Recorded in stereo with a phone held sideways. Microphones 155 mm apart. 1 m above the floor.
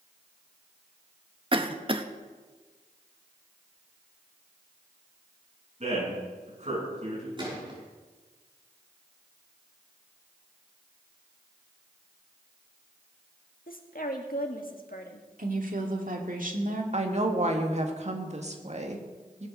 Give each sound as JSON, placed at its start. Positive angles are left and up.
{"t": 1.5, "sound": "a cough", "side_deg": -35, "distance_m": 1.0}
{"t": 5.8, "sound": "a man speaking", "side_deg": -50, "distance_m": 8.5}
{"t": 7.4, "sound": "a gunshot", "side_deg": -35, "distance_m": 7.0}
{"t": 13.7, "sound": "a woman speaking", "side_deg": 65, "distance_m": 2.0}
{"t": 15.4, "sound": "a woman speaking", "side_deg": -60, "distance_m": 2.5}
{"t": 16.9, "sound": "a woman speaking", "side_deg": -45, "distance_m": 1.9}